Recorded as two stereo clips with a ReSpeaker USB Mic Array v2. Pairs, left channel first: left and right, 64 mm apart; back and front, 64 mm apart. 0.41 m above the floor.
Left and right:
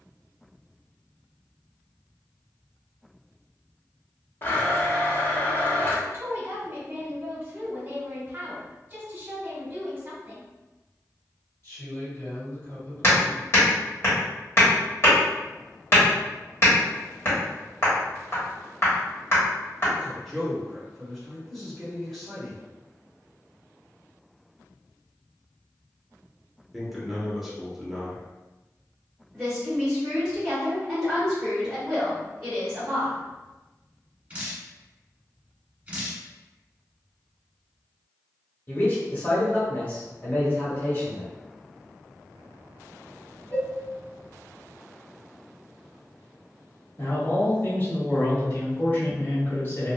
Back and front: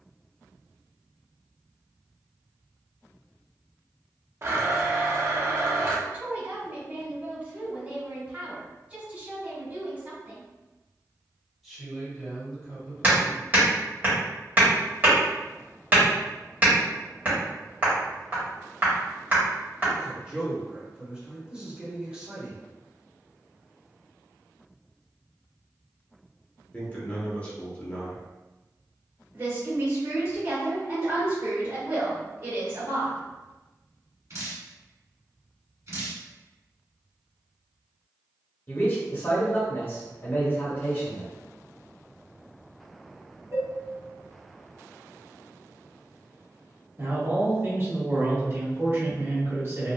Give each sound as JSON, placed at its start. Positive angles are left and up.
{"t": 4.4, "sound": "a blender", "azimuth_deg": 35, "distance_m": 0.6}
{"t": 6.0, "sound": "a woman speaking", "azimuth_deg": -50, "distance_m": 1.0}
{"t": 11.6, "sound": "a woman speaking", "azimuth_deg": 90, "distance_m": 1.4}
{"t": 13.0, "sound": "hammering", "azimuth_deg": 50, "distance_m": 1.6}
{"t": 20.0, "sound": "a man speaking", "azimuth_deg": 5, "distance_m": 1.1}
{"t": 26.7, "sound": "a man speaking", "azimuth_deg": -175, "distance_m": 0.8}
{"t": 29.3, "sound": "a woman speaking", "azimuth_deg": 0, "distance_m": 1.6}
{"t": 34.3, "sound": "dripping", "azimuth_deg": -25, "distance_m": 1.4}
{"t": 38.7, "sound": "a man speaking", "azimuth_deg": 135, "distance_m": 1.3}
{"t": 43.5, "sound": "dishes clattering", "azimuth_deg": 40, "distance_m": 1.7}
{"t": 47.0, "sound": "a man speaking", "azimuth_deg": 40, "distance_m": 1.4}